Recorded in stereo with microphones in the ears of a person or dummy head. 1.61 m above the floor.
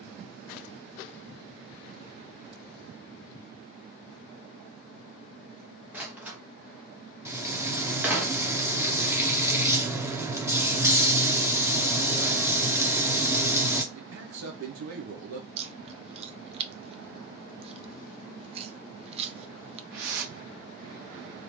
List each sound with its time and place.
5.9 s a door slam: 5° right (ahead or behind), 0.7 m
7.2 s frying: 15° right (ahead or behind), 0.6 m
13.9 s a man speaking: 75° right (ahead or behind), 0.8 m
15.6 s chewing: 35° right (ahead or behind), 0.6 m
19.9 s a whoosh: 60° right (ahead or behind), 0.8 m